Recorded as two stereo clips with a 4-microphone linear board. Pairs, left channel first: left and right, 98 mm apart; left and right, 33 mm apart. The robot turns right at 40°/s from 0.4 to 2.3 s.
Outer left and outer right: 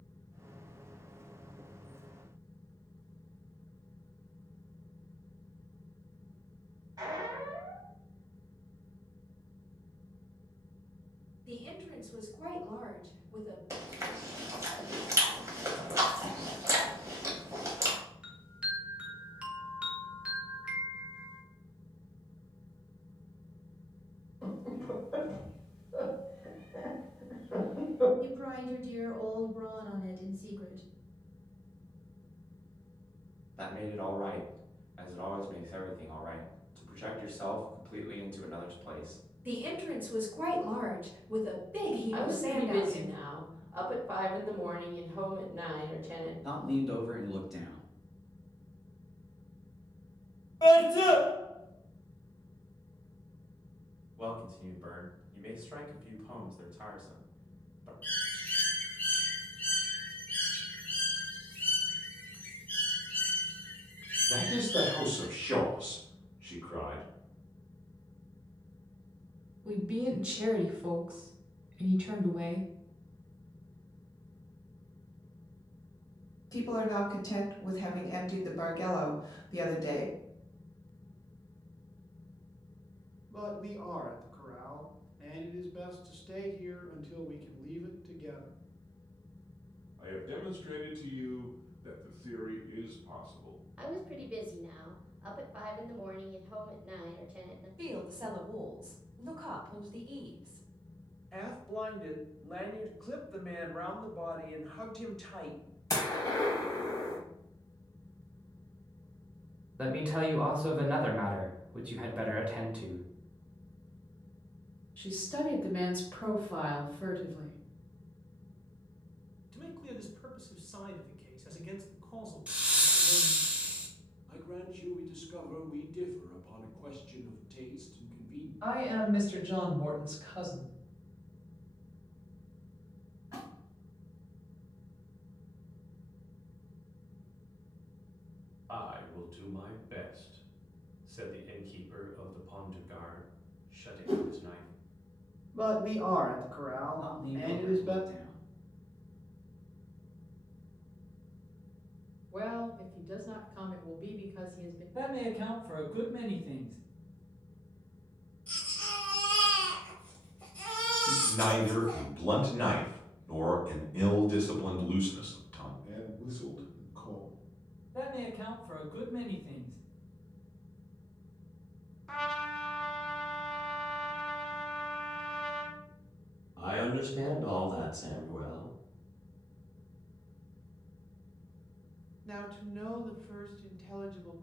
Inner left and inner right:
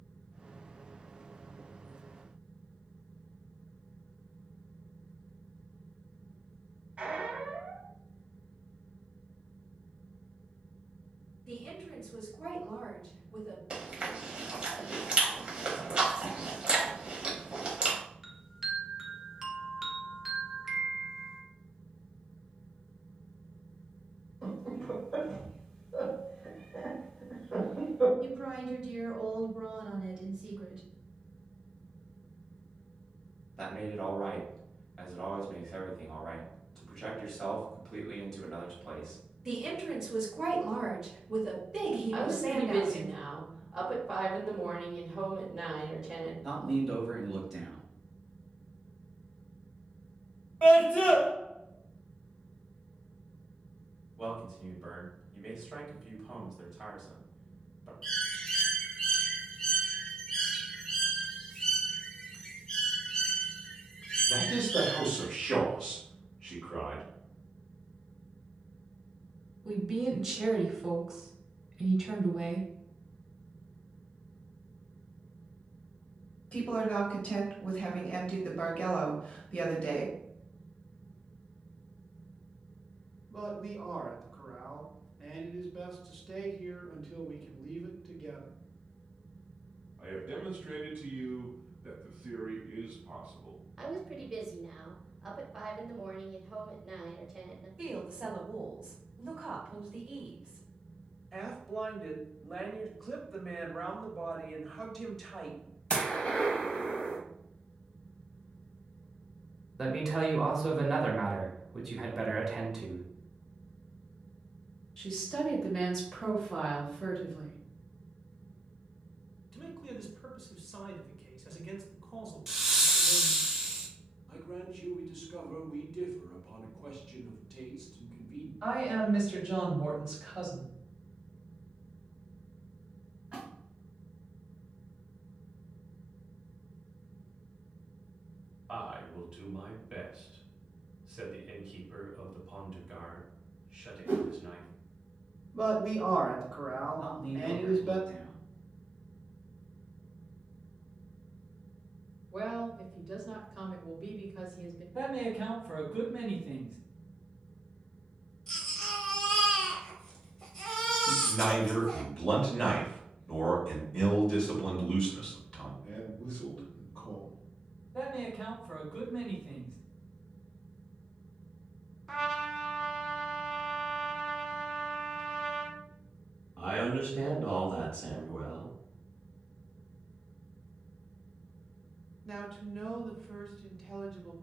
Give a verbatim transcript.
The entrance was quite large, with a... You cried your dear old brawn on it in secret. That made it all right, as it always makes everything all right, to project yourself completely into another's place. The entrance was quite large, with a big heap of sand. I was pretty busy now, up at five in the morning and home at nine or ten at... Not leaned over and looked down. Well, continued Byrne, you may strike a few poems that are tiresome, but... That is the house of Shaw's, she cried. We be in charity, folks. And he turned away. People are now content with having emptied the Bargello the other day. But we are at the corral, and it is best to stay here until we can leave it together. I have demonstrated to you that the theory is possible. I was pretty busy now, up at five in the morning and home at nine or ten at night. Feel the cellar walls. Look up over the eaves. Half blinded, Lanyard clipped the man round the body and hugged him tight. Let me tell you also of another matter, which you had better attend to. She studied the man's profile furtively. To make clear this purposive side of the case as against the causal... I grant you we discover we differ upon a question of taste and convenience. I am Mister John Morton's cousin. I will do my best, said the innkeeper of the Pont du Gard, shutting up his knife. But we are at the corral, and it is but... Well, if he does not come, it will be because he has been... That may account for a good many things. Neither a blunt knife nor an ill-disciplined looseness of tongue. And whistled and called. That may account for a good many things. I understand all that, Samuel. Now, to know the first intelligible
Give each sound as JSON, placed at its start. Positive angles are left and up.
{"t": 7.0, "sound": "a squeak", "side_deg": -40, "distance_m": 0.7}
{"t": 11.5, "sound": "a woman speaking", "side_deg": 10, "distance_m": 2.0}
{"t": 13.7, "sound": "chewing", "side_deg": -30, "distance_m": 0.9}
{"t": 18.2, "sound": "a chime", "side_deg": -10, "distance_m": 0.6}
{"t": 24.4, "sound": "laughter", "side_deg": 0, "distance_m": 1.5}
{"t": 28.2, "sound": "a woman speaking", "side_deg": -25, "distance_m": 1.5}
{"t": 33.6, "sound": "a man speaking", "side_deg": 10, "distance_m": 1.8}
{"t": 39.5, "sound": "a woman speaking", "side_deg": -20, "distance_m": 1.2}
{"t": 42.1, "sound": "a woman speaking", "side_deg": -20, "distance_m": 1.2}
{"t": 46.4, "sound": "a man speaking", "side_deg": 0, "distance_m": 1.3}
{"t": 50.6, "sound": "a scream", "side_deg": 40, "distance_m": 1.2}
{"t": 54.2, "sound": "a man speaking", "side_deg": -10, "distance_m": 1.8}
{"t": 58.0, "sound": "a bird", "side_deg": 20, "distance_m": 0.6}
{"t": 64.3, "sound": "a man speaking", "side_deg": 15, "distance_m": 1.6}
{"t": 69.7, "sound": "a woman speaking", "side_deg": -15, "distance_m": 1.3}
{"t": 76.5, "sound": "a woman speaking", "side_deg": 40, "distance_m": 1.1}
{"t": 83.3, "sound": "a man speaking", "side_deg": 0, "distance_m": 0.9}
{"t": 90.0, "sound": "a man speaking", "side_deg": -45, "distance_m": 1.6}
{"t": 93.8, "sound": "a woman speaking", "side_deg": -15, "distance_m": 1.0}
{"t": 97.8, "sound": "a woman speaking", "side_deg": -30, "distance_m": 1.1}
{"t": 101.3, "sound": "a woman speaking", "side_deg": 5, "distance_m": 1.0}
{"t": 105.9, "sound": "a gunshot", "side_deg": 35, "distance_m": 1.1}
{"t": 109.8, "sound": "a man speaking", "side_deg": -15, "distance_m": 1.0}
{"t": 115.0, "sound": "a woman speaking", "side_deg": 15, "distance_m": 1.4}
{"t": 119.5, "sound": "a man speaking", "side_deg": 5, "distance_m": 0.8}
{"t": 122.5, "sound": "a hiss", "side_deg": -15, "distance_m": 0.7}
{"t": 124.3, "sound": "a man speaking", "side_deg": 5, "distance_m": 0.9}
{"t": 128.6, "sound": "a woman speaking", "side_deg": -20, "distance_m": 1.9}
{"t": 133.3, "sound": "a splash", "side_deg": -30, "distance_m": 1.9}
{"t": 138.7, "sound": "a man speaking", "side_deg": -35, "distance_m": 1.4}
{"t": 144.1, "sound": "a whoosh", "side_deg": -80, "distance_m": 0.9}
{"t": 145.5, "sound": "a man speaking", "side_deg": -15, "distance_m": 1.2}
{"t": 147.0, "sound": "a man speaking", "side_deg": 35, "distance_m": 1.9}
{"t": 152.3, "sound": "a woman speaking", "side_deg": -15, "distance_m": 1.1}
{"t": 154.9, "sound": "a man speaking", "side_deg": -25, "distance_m": 2.0}
{"t": 158.5, "sound": "a baby crying", "side_deg": 15, "distance_m": 1.1}
{"t": 161.1, "sound": "a man speaking", "side_deg": 20, "distance_m": 1.5}
{"t": 165.8, "sound": "a man speaking", "side_deg": 15, "distance_m": 1.4}
{"t": 167.9, "sound": "a man speaking", "side_deg": 20, "distance_m": 1.1}
{"t": 172.1, "sound": "a trumpet", "side_deg": 5, "distance_m": 0.6}
{"t": 176.6, "sound": "a man speaking", "side_deg": 35, "distance_m": 1.7}
{"t": 182.2, "sound": "a woman speaking", "side_deg": 5, "distance_m": 0.9}